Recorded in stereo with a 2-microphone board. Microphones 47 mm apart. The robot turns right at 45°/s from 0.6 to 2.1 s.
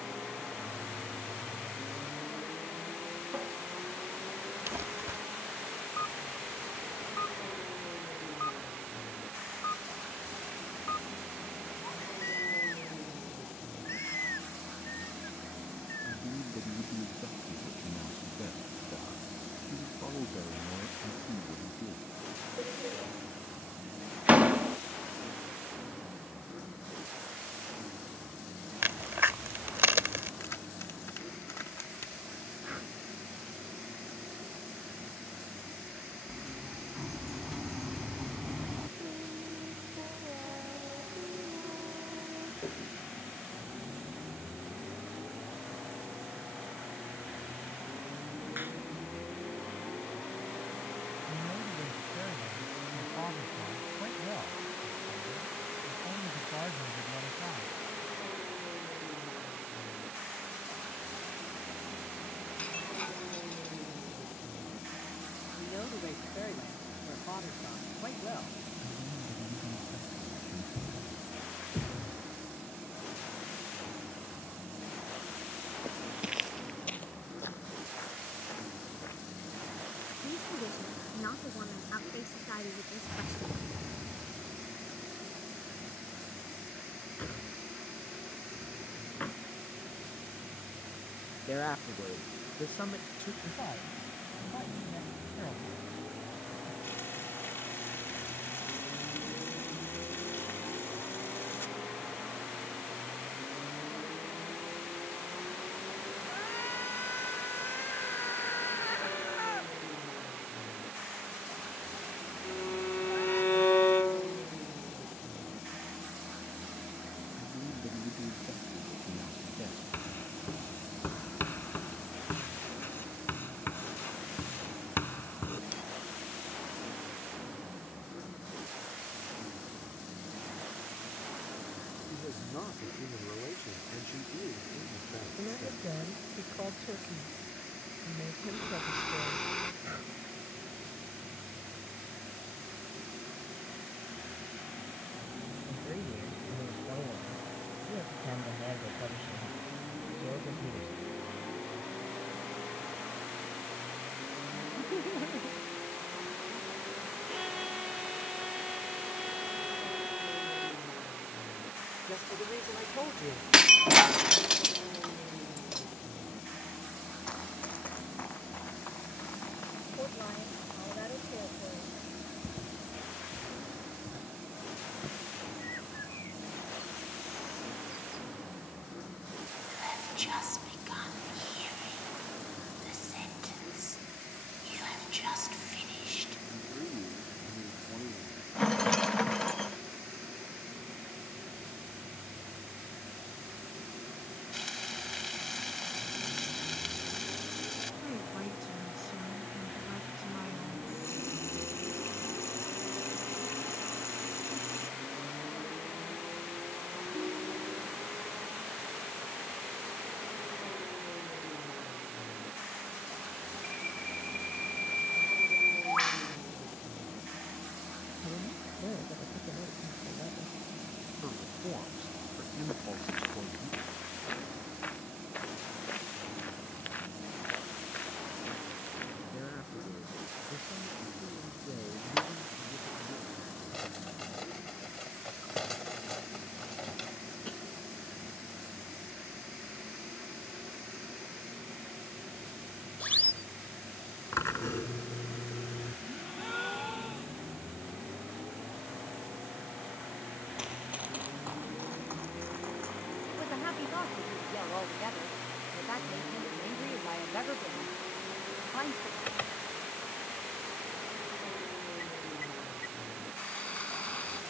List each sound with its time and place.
3.3 s a cupboard door: 40° right (ahead or behind)
4.7 s crumpling: 70° right (ahead or behind)
6.0 s a camera shutter: 80° left
11.8 s a baby crying: 75° left (ahead or behind)
16.1 s a man speaking: 25° left (ahead or behind)
22.6 s a door slam: 35° right (ahead or behind)
28.8 s a crack: 55° right (ahead or behind)
30.4 s keys jangling: 70° left (ahead or behind)
32.6 s breathing: 30° right (ahead or behind)
36.3 s a sliding door: 5° right (ahead or behind)
39.0 s singing: 60° right (ahead or behind)
42.6 s dishes clattering: 80° left
48.6 s a clap: 50° right (ahead or behind)
51.3 s a man speaking: 15° left (ahead or behind)
62.6 s breaking glass: 30° left (ahead or behind)
65.6 s a man speaking: 65° left (ahead or behind)
68.8 s a man speaking: 45° left (ahead or behind)
70.8 s a thud: 5° right (ahead or behind)
75.8 s footsteps: 50° right (ahead or behind); by 80.1 s 75° left (ahead or behind)
80.2 s a woman speaking: 85° left
83.0 s a whoosh: 15° right (ahead or behind)
87.2 s a drawer: 35° left (ahead or behind)
91.5 s a man speaking: 35° left (ahead or behind)
93.4 s a man speaking: 75° left (ahead or behind)
96.8 s frying: 55° left (ahead or behind)
106.3 s a shout: 50° left (ahead or behind)
112.4 s a violin: 55° left (ahead or behind)
117.4 s a man speaking: 10° right (ahead or behind)
119.9 s writing: 45° left (ahead or behind)
125.7 s a bell: 30° right (ahead or behind)
132.1 s a man speaking: 65° left (ahead or behind)
135.4 s a woman speaking: 25° right (ahead or behind)
138.4 s a blender: 10° left (ahead or behind)
139.8 s breathing: 70° right (ahead or behind)
145.7 s a man speaking: 25° right (ahead or behind)
154.5 s laughter: 70° left (ahead or behind)
157.3 s a violin: 10° right (ahead or behind)
162.1 s a man speaking: 55° left (ahead or behind)
163.5 s breaking glass: 15° right (ahead or behind)
167.3 s running footsteps: 20° left (ahead or behind); by 171.0 s 60° left (ahead or behind)
170.0 s a woman speaking: 80° left
172.4 s footsteps: 15° left (ahead or behind); by 175.4 s 50° right (ahead or behind)
175.6 s a bird: 80° left
179.7 s whispering: 10° right (ahead or behind)
186.5 s a man speaking: 35° left (ahead or behind)
188.6 s a rattle: 15° left (ahead or behind)
194.5 s frying: 5° left (ahead or behind)
198.0 s a woman speaking: 5° right (ahead or behind)
200.9 s a running tap: 65° left (ahead or behind)
207.1 s a ringtone: 70° right (ahead or behind)
213.6 s a bird: 10° left (ahead or behind)
218.2 s a woman speaking: 40° left (ahead or behind)
221.2 s a man speaking: 20° right (ahead or behind)
222.7 s footsteps: 20° left (ahead or behind); by 229.2 s 40° left (ahead or behind)
229.3 s a man speaking: 35° left (ahead or behind)
232.2 s a clap: 20° left (ahead or behind)
233.7 s a drawer: 5° left (ahead or behind)
237.4 s tapping: 20° left (ahead or behind)
243.0 s a siren: 35° left (ahead or behind)
244.3 s a drill: 75° left (ahead or behind)
246.0 s a gasp: 5° right (ahead or behind)
250.6 s running footsteps: 15° right (ahead or behind); by 254.3 s 55° right (ahead or behind)
253.3 s a woman speaking: 45° left (ahead or behind)
259.2 s an alarm: 40° left (ahead or behind)
263.4 s sawing: 35° left (ahead or behind)